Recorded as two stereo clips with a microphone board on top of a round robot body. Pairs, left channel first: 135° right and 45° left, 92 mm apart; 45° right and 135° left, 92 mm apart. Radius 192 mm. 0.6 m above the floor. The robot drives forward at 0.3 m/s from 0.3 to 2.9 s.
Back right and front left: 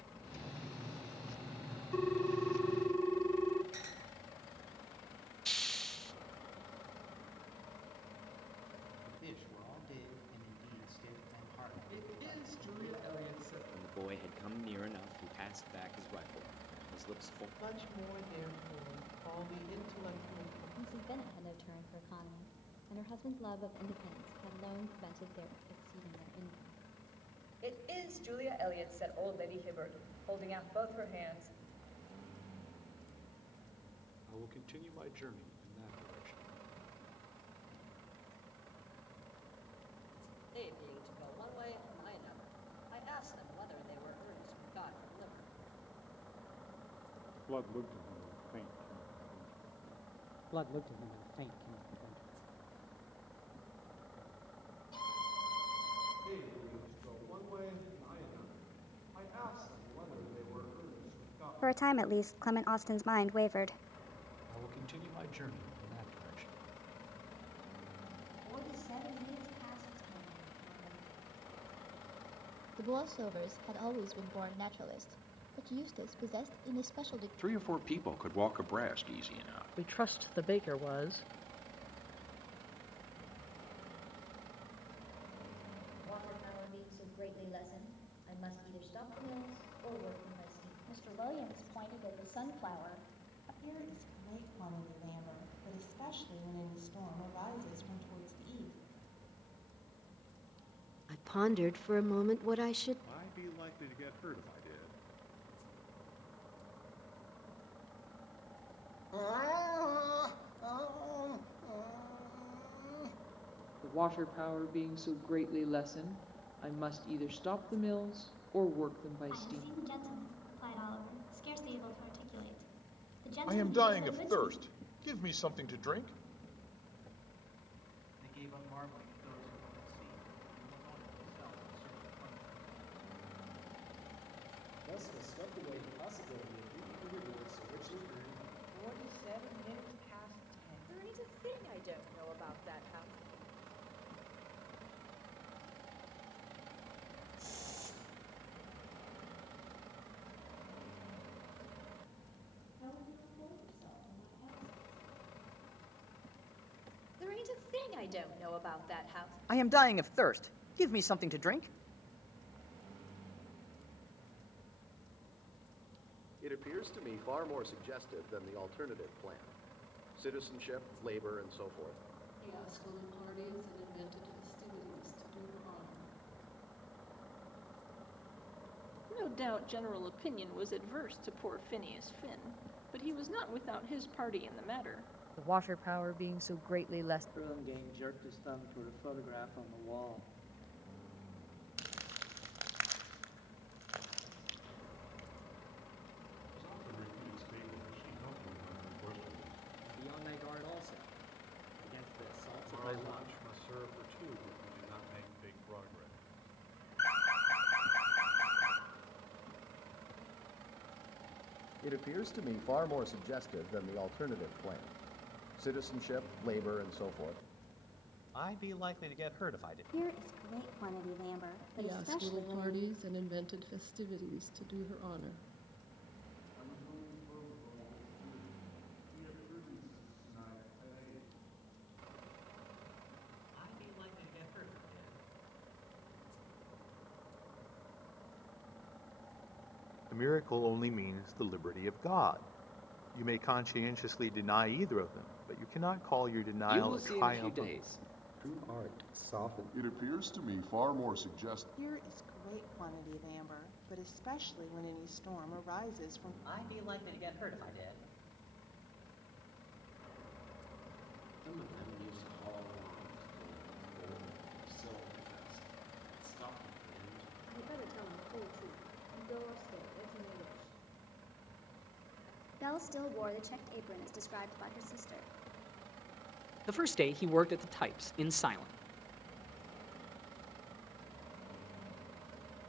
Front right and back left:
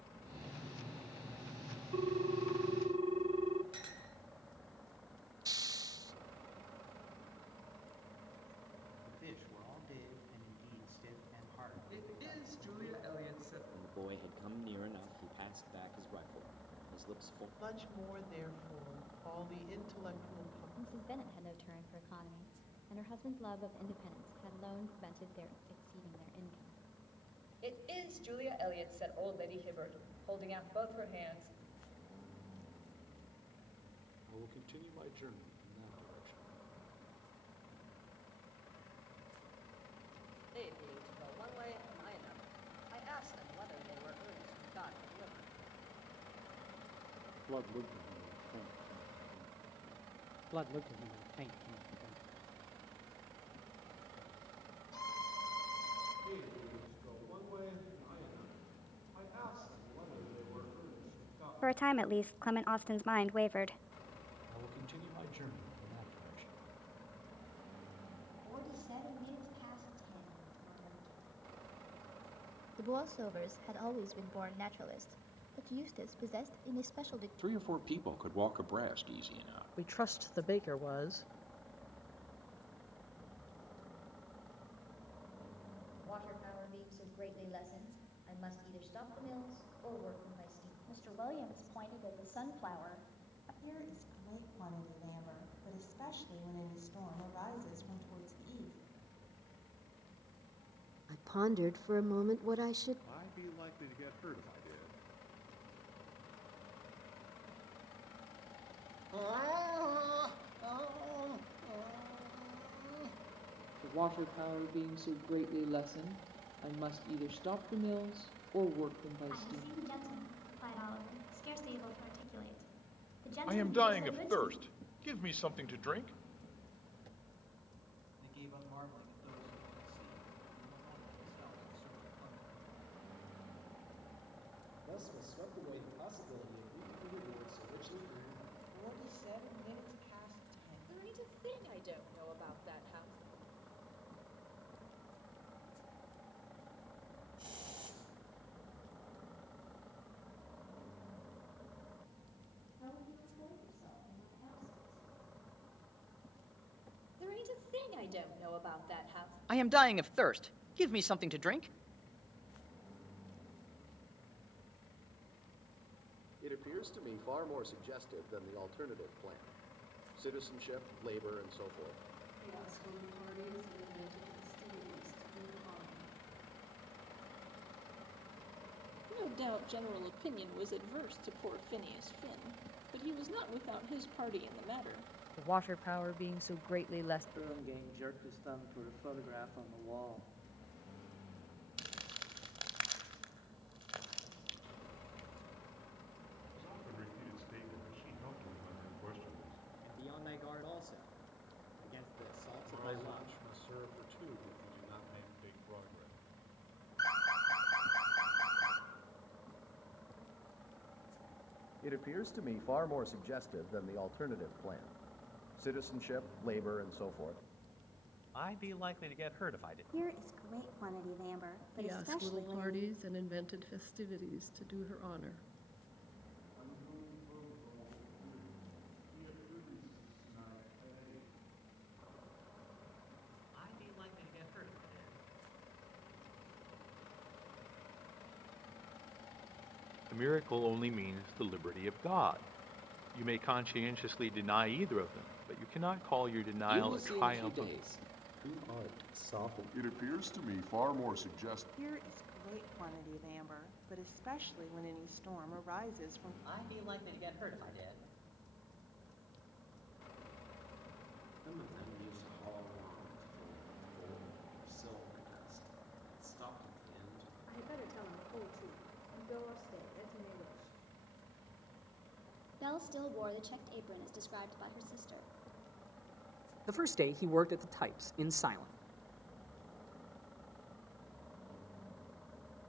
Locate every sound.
1.9 s a ringtone: 150° left, 1.0 m; by 3.6 s 155° left, 1.2 m
3.7 s a clink: 105° left, 6 m
5.5 s a hiss: 140° left, 0.7 m
9.1 s a man speaking: 160° right, 5 m
11.9 s a woman speaking: 90° left, 6.5 m
13.7 s a man speaking: 135° left, 1.3 m
17.6 s a woman speaking: 135° right, 4 m
20.8 s a woman speaking: 120° right, 1.4 m
27.6 s a woman speaking: 110° left, 4 m
34.3 s a man speaking: 125° left, 2.5 m
40.5 s a man speaking: 145° right, 3.5 m
47.5 s a man speaking: 150° left, 1.1 m
50.5 s a man speaking: 150° right, 0.7 m
54.9 s a violin: 100° right, 6.5 m
56.2 s a man speaking: 120° left, 6.5 m
61.6 s a woman speaking: 110° right, 0.6 m
64.5 s a man speaking: 135° left, 4.5 m
68.4 s a woman speaking: straight behind, 8 m
72.8 s a woman speaking: 80° left, 1.0 m
77.4 s a man speaking: 145° left, 1.2 m
79.8 s a woman speaking: 75° right, 0.6 m
86.0 s a woman speaking: 125° right, 4 m
90.9 s a woman speaking: 115° right, 2.5 m
93.6 s a woman speaking: 100° right, 6 m
101.1 s a woman speaking: 135° left, 0.9 m
103.1 s a man speaking: 90° right, 1.8 m
109.1 s crying: 175° left, 1.1 m
113.8 s a woman speaking: 140° left, 1.3 m
119.3 s a woman speaking: 110° right, 5 m
123.5 s a man speaking: 115° right, 1.2 m
128.2 s a man speaking: 150° left, 6 m
134.9 s a man speaking: 175° left, 4 m
138.7 s a woman speaking: 150° left, 4.5 m
140.9 s a woman speaking: 110° left, 3 m
147.4 s a hiss: 100° left, 6 m
152.8 s a woman speaking: 100° right, 9 m
157.2 s a woman speaking: 135° left, 4.5 m
159.5 s a man speaking: 150° right, 0.7 m
166.4 s a man speaking: 120° left, 2 m
172.4 s a woman speaking: 160° right, 8 m
179.1 s a woman speaking: 150° left, 1.8 m
185.4 s a woman speaking: 5° left, 0.6 m
187.3 s a man speaking: 170° right, 2 m
191.8 s crumpling: 105° left, 3.5 m
196.6 s a man speaking: 150° right, 5.5 m
199.8 s a man speaking: 95° right, 2.0 m
202.7 s a man speaking: 120° left, 3 m
207.0 s an alarm: 85° right, 1.7 m
211.8 s a man speaking: 100° right, 1.0 m
218.3 s a man speaking: 105° right, 1.1 m
219.9 s a woman speaking: 170° right, 1.7 m
221.8 s a woman speaking: 65° left, 1.3 m
226.6 s a man speaking: 170° left, 8.5 m
233.5 s a man speaking: 130° right, 7.5 m
240.1 s a man speaking: 160° right, 0.8 m
246.7 s a man speaking: 150° left, 2 m
248.4 s a man speaking: 115° left, 2.5 m
249.7 s a man speaking: 80° left, 1.4 m
251.8 s a woman speaking: 160° right, 1.7 m
256.4 s a man speaking: straight behind, 5 m
261.4 s a man speaking: 165° right, 9 m
267.5 s a woman speaking: 100° right, 3 m
272.6 s a woman speaking: 170° left, 3 m
276.7 s a man speaking: 140° left, 1.0 m